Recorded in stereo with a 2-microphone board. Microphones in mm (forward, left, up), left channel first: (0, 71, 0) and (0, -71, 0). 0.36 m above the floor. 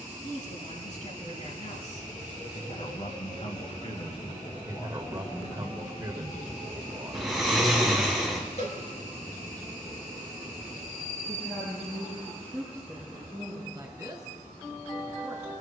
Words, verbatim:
He's the one who's struggling in that house. The rough and tumble feeling. What a rough and tumble feeling. The town is moving troops that are moving like this.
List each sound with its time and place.
0.2 s a man speaking: 60° left (ahead or behind), 6 m
2.5 s a man speaking: 50° left (ahead or behind), 2.5 m
4.7 s a man speaking: 25° right (ahead or behind), 1.6 m
7.1 s snoring: centre (ahead or behind), 2 m
8.6 s a cowbell: 50° left (ahead or behind), 4 m
11.3 s a woman speaking: 10° left (ahead or behind), 6 m
13.7 s a man speaking: 25° right (ahead or behind), 4 m